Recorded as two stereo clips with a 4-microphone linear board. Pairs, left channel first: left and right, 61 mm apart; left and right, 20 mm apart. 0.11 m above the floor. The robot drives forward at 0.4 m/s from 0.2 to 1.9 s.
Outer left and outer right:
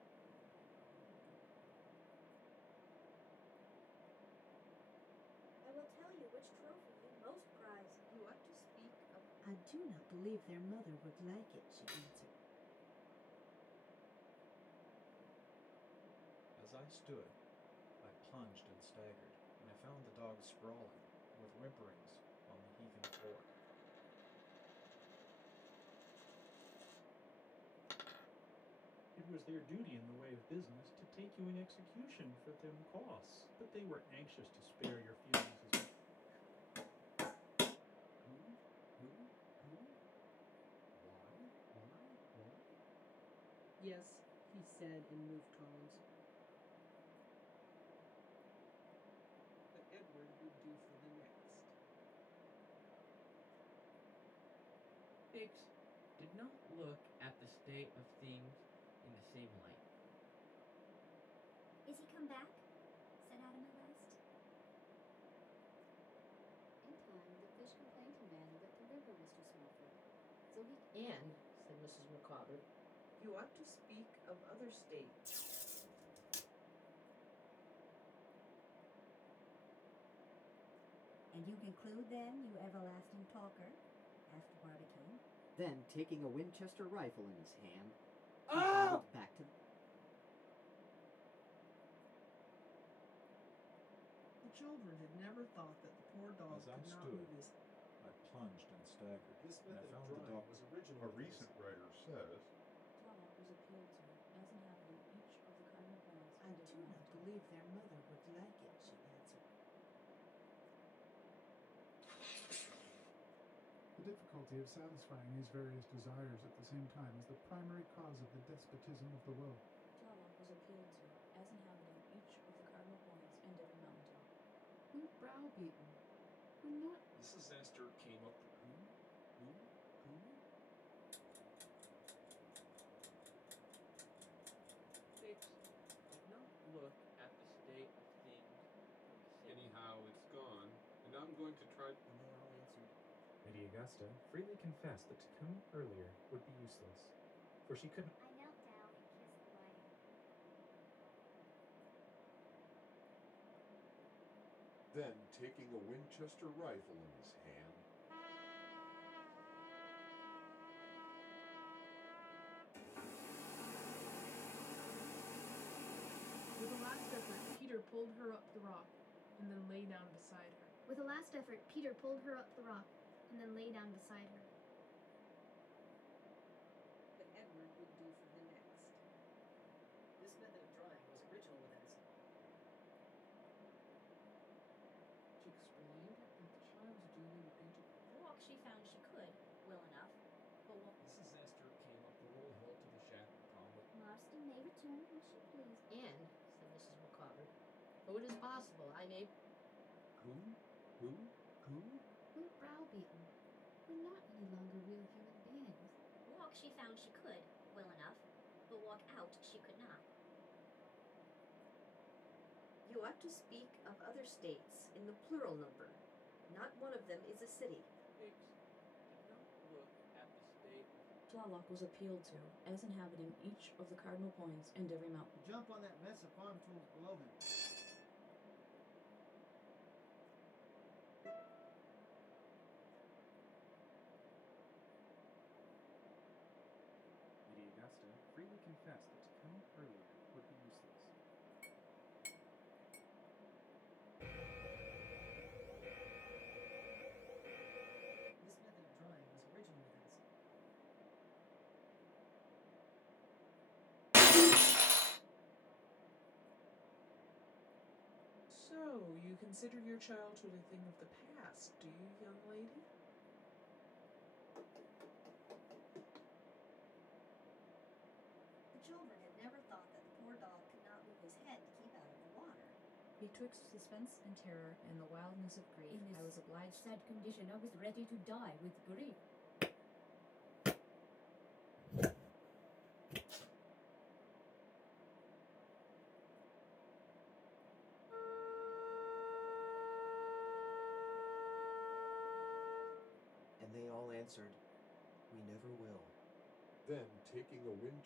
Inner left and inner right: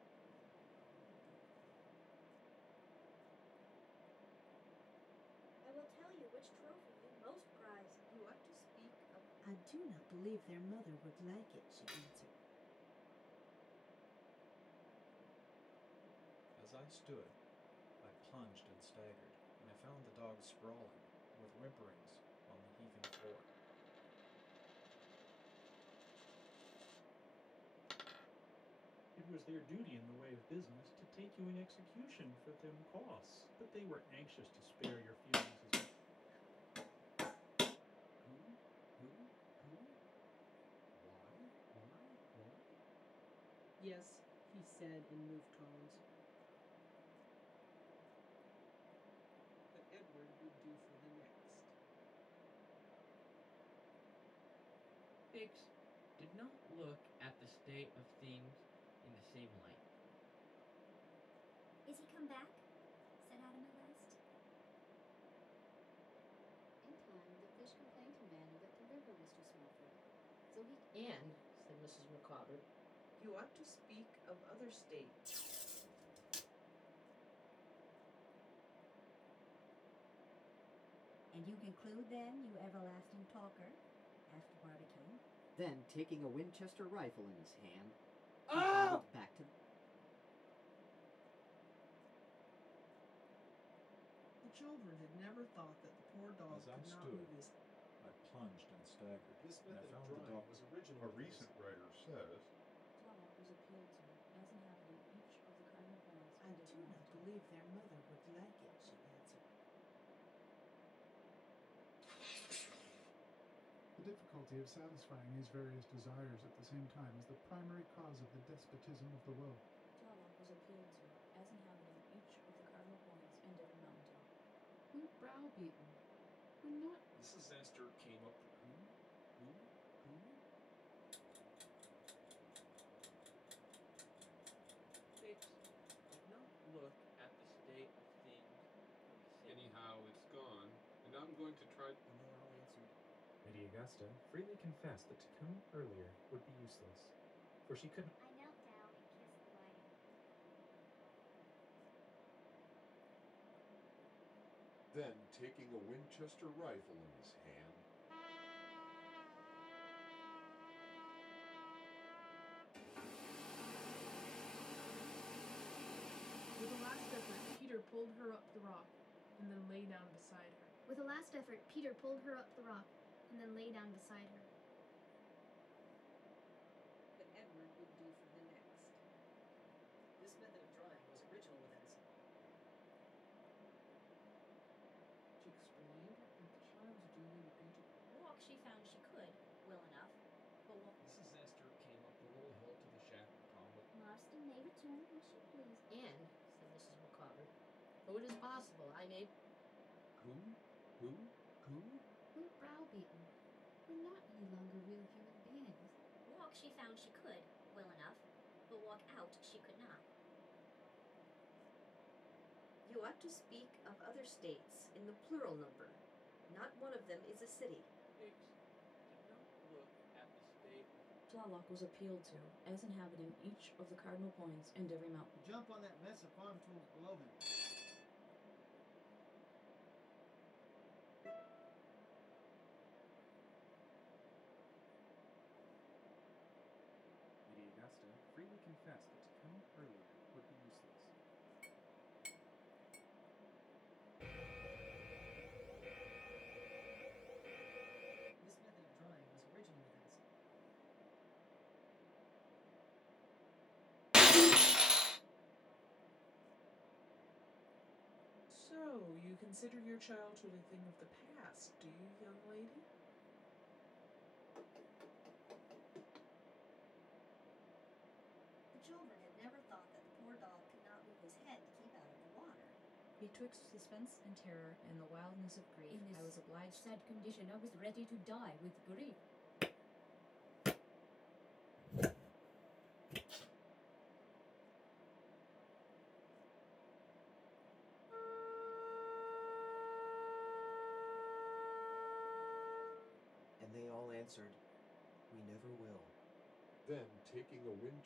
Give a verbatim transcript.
I will tell you which trophy you most prize. You ought to speak of... I do not believe their mother would like it, she answered. As I stood, I plunged and staggered, and I found the dog sprawling, with whimperings, on the heaving floor. It was their duty in the way of business to take you in execution for them costs, but they were anxious to spare your feelings as well. Who? Who? Who? Why? Why? Why? Yes, he said in moved tones. But Edward would do for the next. Biggs did not look at the state of things in the same light. Is he come back? Said Adam at last. In time, the fish complained to Manny that the river was too small for him. So he... And, said Missus Micawber, you ought to speak of other states. And you conclude then, you everlasting talker? Asked Barbicane. Then, taking a Winchester rifle in his hand, he oh! back to... The children had never thought that the poor dog As could I not stood, move his... I plunged and staggered. This method of drawing was original. A recent writer says... Dog was appealed to as inhabiting each of the cardinal points. I do not believe their mother would like it, she answered. The difficulty of satisfying these various desires at the same time is the primary cause of the despotism of the will. Tlaloc was appealed to as inhabiting each of the cardinal points and every mountaintop. We're browbeaten. We're not. Missus Astor came up. Who? Who? Who? Biggs did not look at the state of things. Anyhow, it's gone, and I'm going to try. And they all answered. Lady Augusta freely confessed that to come earlier would be useless, for she couldn't... I knelt down and kissed the writing. Then, taking a Winchester rifle in his hand... With a last effort, Peter pulled her up the rock, and then lay down beside her. With a last effort, Peter pulled her up the rock, and then lay down beside her. But Edward would do for the next. This method of drawing was original with Edison. She explained that the child's duty would be to walk. She found she could, well enough, but what... Missus Astor came up the little hill to the shack of Conway. Marston may return when she pleased. And, said Missus Micawber, though it is possible I may... Who? Who? Who? We're browbeaten. We're not any longer real human beings. Walk she found she could, well enough, but walk out she could not. You ought to speak of other states in the plural number. Not one of them is a city. Biggs did not look at the state. Tlaloc was appealed to as inhabiting each of the cardinal points and every mountain. Jump on that mess of farm tools below him. Augusta freely confessed that to come earlier would be useless. This method of drawing was originally Edison. So, you consider your childhood a thing of the past, do you, young lady? Children had never thought that the poor dog could not move his head to keep out of the water. Betwixt suspense and terror and the wildness of grief, in this I was obliged... sad condition, I was ready to die with grief. And they all answered, we never will. Then, taking a wind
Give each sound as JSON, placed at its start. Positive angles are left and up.
{"t": 5.6, "sound": "a woman speaking", "side_deg": -50, "distance_m": 2.0}
{"t": 8.1, "sound": "a woman speaking", "side_deg": 15, "distance_m": 1.1}
{"t": 9.4, "sound": "a woman speaking", "side_deg": -20, "distance_m": 1.1}
{"t": 11.9, "sound": "cutlery clinking", "side_deg": -30, "distance_m": 0.8}
{"t": 16.6, "sound": "a man speaking", "side_deg": 20, "distance_m": 1.1}
{"t": 23.0, "sound": "a dropped coin", "side_deg": 40, "distance_m": 0.7}
{"t": 29.2, "sound": "a man speaking", "side_deg": 0, "distance_m": 2.0}
{"t": 34.8, "sound": "hammering", "side_deg": 40, "distance_m": 1.0}
{"t": 38.2, "sound": "a man speaking", "side_deg": 30, "distance_m": 1.7}
{"t": 43.8, "sound": "a woman speaking", "side_deg": -30, "distance_m": 1.2}
{"t": 49.7, "sound": "a woman speaking", "side_deg": 15, "distance_m": 2.0}
{"t": 55.3, "sound": "a man speaking", "side_deg": -40, "distance_m": 2.5}
{"t": 61.9, "sound": "a woman speaking", "side_deg": 20, "distance_m": 1.3}
{"t": 66.8, "sound": "a woman speaking", "side_deg": -40, "distance_m": 2.0}
{"t": 70.9, "sound": "a woman speaking", "side_deg": -40, "distance_m": 1.7}
{"t": 73.2, "sound": "a woman speaking", "side_deg": -40, "distance_m": 2.5}
{"t": 75.2, "sound": "tape being pulled", "side_deg": -40, "distance_m": 2.5}
{"t": 81.3, "sound": "a woman speaking", "side_deg": 40, "distance_m": 1.4}
{"t": 85.6, "sound": "a man speaking", "side_deg": -30, "distance_m": 1.2}
{"t": 88.5, "sound": "a scream", "side_deg": -40, "distance_m": 2.5}
{"t": 94.4, "sound": "a woman speaking", "side_deg": 20, "distance_m": 2.0}
{"t": 96.5, "sound": "a man speaking", "side_deg": -25, "distance_m": 1.2}
{"t": 99.4, "sound": "a man speaking", "side_deg": -35, "distance_m": 2.5}
{"t": 101.0, "sound": "a man speaking", "side_deg": 20, "distance_m": 1.1}
{"t": 103.0, "sound": "a woman speaking", "side_deg": -15, "distance_m": 1.3}
{"t": 106.4, "sound": "a woman speaking", "side_deg": -10, "distance_m": 1.1}
{"t": 112.0, "sound": "a sneeze", "side_deg": 25, "distance_m": 1.6}
{"t": 114.0, "sound": "a man speaking", "side_deg": -45, "distance_m": 2.5}
{"t": 120.0, "sound": "a woman speaking", "side_deg": -5, "distance_m": 1.5}
{"t": 124.9, "sound": "a woman speaking", "side_deg": -40, "distance_m": 1.6}
{"t": 127.2, "sound": "a man speaking", "side_deg": 10, "distance_m": 1.8}
{"t": 128.6, "sound": "a man speaking", "side_deg": 0, "distance_m": 2.0}
{"t": 131.1, "sound": "ticking", "side_deg": -45, "distance_m": 2.5}
{"t": 135.2, "sound": "a man speaking", "side_deg": -20, "distance_m": 1.7}
{"t": 139.5, "sound": "a man speaking", "side_deg": -35, "distance_m": 2.0}
{"t": 142.1, "sound": "a man speaking", "side_deg": 25, "distance_m": 2.0}
{"t": 143.4, "sound": "a man speaking", "side_deg": 0, "distance_m": 2.0}
{"t": 148.2, "sound": "a woman speaking", "side_deg": -40, "distance_m": 2.5}
{"t": 154.9, "sound": "a man speaking", "side_deg": 15, "distance_m": 1.3}
{"t": 158.1, "sound": "a trumpet", "side_deg": -40, "distance_m": 0.6}
{"t": 162.7, "sound": "a hair dryer", "side_deg": 45, "distance_m": 0.7}
{"t": 166.6, "sound": "a woman speaking", "side_deg": -15, "distance_m": 1.3}
{"t": 170.9, "sound": "a woman speaking", "side_deg": -20, "distance_m": 1.1}
{"t": 177.2, "sound": "a woman speaking", "side_deg": -40, "distance_m": 1.7}
{"t": 180.2, "sound": "a man speaking", "side_deg": 25, "distance_m": 1.7}
{"t": 185.4, "sound": "a woman speaking", "side_deg": 5, "distance_m": 1.6}
{"t": 188.1, "sound": "a woman speaking", "side_deg": 10, "distance_m": 1.4}
{"t": 191.0, "sound": "a man speaking", "side_deg": 40, "distance_m": 1.3}
{"t": 193.9, "sound": "a woman speaking", "side_deg": -25, "distance_m": 1.3}
{"t": 195.9, "sound": "a woman speaking", "side_deg": 15, "distance_m": 1.1}
{"t": 198.3, "sound": "a snare drum", "side_deg": -35, "distance_m": 2.0}
{"t": 200.2, "sound": "a man speaking", "side_deg": -35, "distance_m": 1.6}
{"t": 202.3, "sound": "a woman speaking", "side_deg": -25, "distance_m": 1.8}
{"t": 206.2, "sound": "a woman speaking", "side_deg": 15, "distance_m": 1.3}
{"t": 212.9, "sound": "a woman speaking", "side_deg": 20, "distance_m": 1.3}
{"t": 218.2, "sound": "a man speaking", "side_deg": -40, "distance_m": 2.0}
{"t": 221.3, "sound": "a woman speaking", "side_deg": -5, "distance_m": 1.3}
{"t": 225.3, "sound": "a man speaking", "side_deg": -30, "distance_m": 1.6}
{"t": 227.4, "sound": "a bell", "side_deg": -65, "distance_m": 1.0}
{"t": 231.2, "sound": "a guitar", "side_deg": -40, "distance_m": 2.0}
{"t": 237.5, "sound": "a man speaking", "side_deg": -30, "distance_m": 1.2}
{"t": 241.6, "sound": "a clink", "side_deg": -35, "distance_m": 2.0}
{"t": 244.2, "sound": "an alarm", "side_deg": -50, "distance_m": 1.9}
{"t": 248.4, "sound": "a man speaking", "side_deg": -45, "distance_m": 2.5}
{"t": 254.1, "sound": "breaking glass", "side_deg": -40, "distance_m": 0.5}
{"t": 258.5, "sound": "a woman speaking", "side_deg": 5, "distance_m": 1.9}
{"t": 264.6, "sound": "running footsteps", "side_deg": -55, "distance_m": 1.9}
{"t": 268.7, "sound": "a woman speaking", "side_deg": 10, "distance_m": 2.5}
{"t": 273.2, "sound": "a woman speaking", "side_deg": 30, "distance_m": 1.5}
{"t": 275.9, "sound": "a woman speaking", "side_deg": 25, "distance_m": 1.9}
{"t": 279.6, "sound": "a clap", "side_deg": -20, "distance_m": 1.0}
{"t": 283.3, "sound": "tape being pulled", "side_deg": -75, "distance_m": 1.7}
{"t": 288.1, "sound": "a flute", "side_deg": 10, "distance_m": 0.8}
{"t": 293.6, "sound": "a man speaking", "side_deg": -5, "distance_m": 1.3}
{"t": 296.9, "sound": "a man speaking", "side_deg": 0, "distance_m": 2.0}